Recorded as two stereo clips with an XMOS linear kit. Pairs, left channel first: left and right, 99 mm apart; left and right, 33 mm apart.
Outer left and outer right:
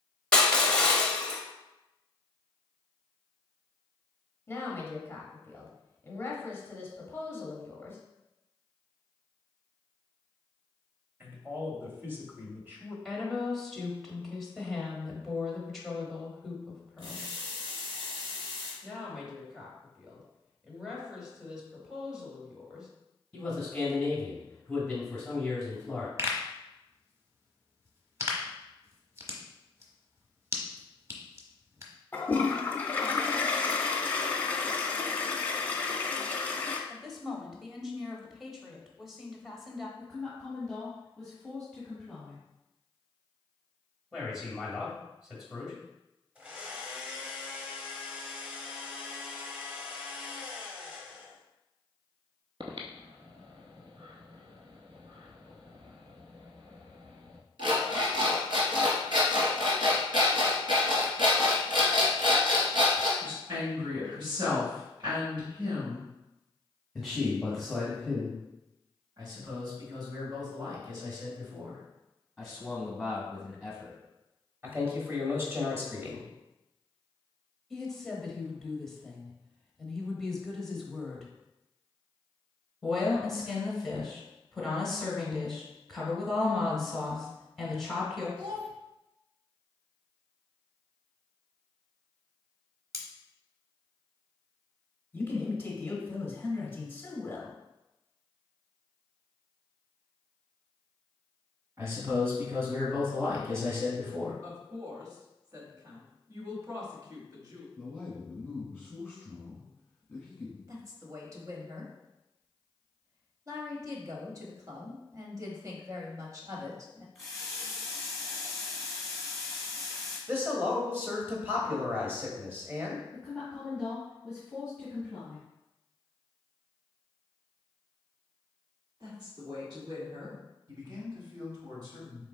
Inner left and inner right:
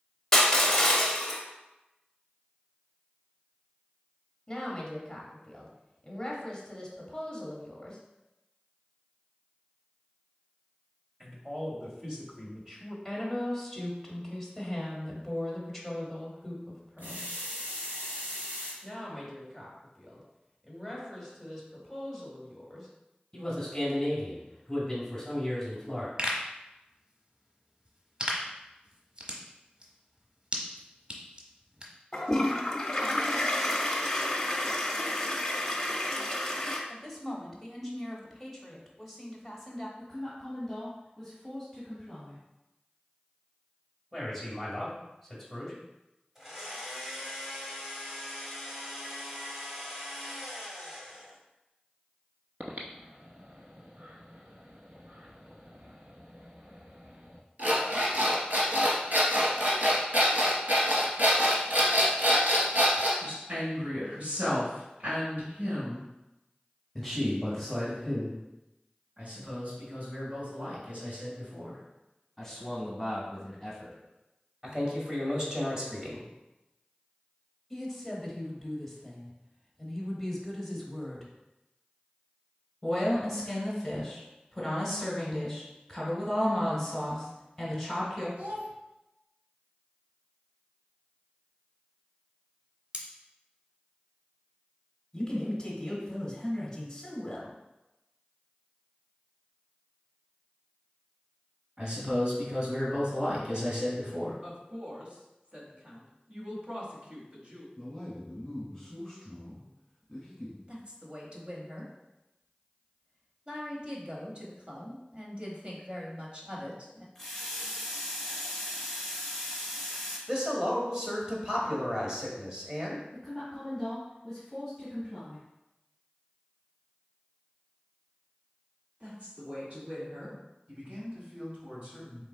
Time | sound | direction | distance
0.3 | crushing | 10° left (ahead or behind) | 0.9 m
4.5 | a woman speaking | 25° left (ahead or behind) | 1.0 m
11.2 | a man speaking | 20° right (ahead or behind) | 1.0 m
13.1 | a woman speaking | centre (ahead or behind) | 1.1 m
17.0 | a running tap | 65° right (ahead or behind) | 2 m
18.8 | a woman speaking | 10° right (ahead or behind) | 1.4 m
23.3 | a man speaking | 5° left (ahead or behind) | 1.6 m
26.2 | a pop | 30° right (ahead or behind) | 0.8 m
32.1 | a toilet flushing | 20° left (ahead or behind) | 0.6 m
36.9 | a woman speaking | 5° right (ahead or behind) | 0.9 m
40.0 | a woman speaking | 5° left (ahead or behind) | 1.4 m
44.1 | a man speaking | 5° right (ahead or behind) | 1.7 m
46.4 | a blender | 15° right (ahead or behind) | 1.0 m
52.6 | breathing | 60° right (ahead or behind) | 0.7 m
57.6 | an alarm clock | 60° right (ahead or behind) | 1.7 m
63.2 | a woman speaking | 45° right (ahead or behind) | 1.9 m
67.0 | a man speaking | centre (ahead or behind) | 1.3 m
69.2 | a man speaking | 45° right (ahead or behind) | 2 m
72.4 | a man speaking | centre (ahead or behind) | 1.9 m
74.6 | a man speaking | 25° right (ahead or behind) | 1.2 m
77.7 | a woman speaking | 5° left (ahead or behind) | 1.0 m
82.8 | a woman speaking | centre (ahead or behind) | 1.3 m
88.4 | a child speaking | 55° right (ahead or behind) | 1.0 m
92.9 | cutlery clinking | 35° right (ahead or behind) | 0.8 m
95.1 | a man speaking | 20° left (ahead or behind) | 1.2 m
101.8 | a man speaking | 30° right (ahead or behind) | 1.7 m
104.4 | a woman speaking | 40° right (ahead or behind) | 1.2 m
107.8 | a man speaking | 5° right (ahead or behind) | 2 m
110.7 | a woman speaking | 35° right (ahead or behind) | 1.1 m
117.2 | a running tap | centre (ahead or behind) | 1.7 m
120.3 | a man speaking | 20° right (ahead or behind) | 1.0 m
123.1 | a woman speaking | 5° right (ahead or behind) | 1.8 m
129.0 | a woman speaking | 45° right (ahead or behind) | 1.7 m
130.7 | a man speaking | 40° right (ahead or behind) | 1.8 m